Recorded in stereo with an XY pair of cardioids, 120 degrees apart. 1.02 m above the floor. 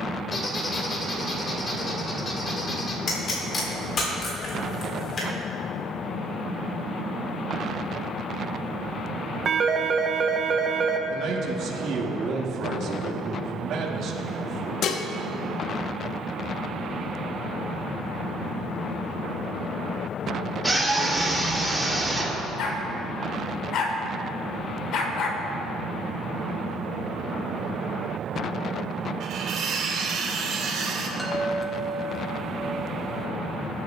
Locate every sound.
0.3 s a squeak: 25° left, 1.8 m
3.1 s a pop: 40° left, 4 m
9.4 s a phone ringing: 40° right, 0.9 m
11.1 s a man speaking: 60° right, 1.7 m
14.8 s dishes clattering: 65° left, 0.9 m
20.6 s a scream: 5° right, 2.5 m
22.6 s a dog barking: 70° left, 1.5 m
29.2 s cutlery clinking: 60° right, 1.8 m
31.2 s a chime: straight ahead, 1.1 m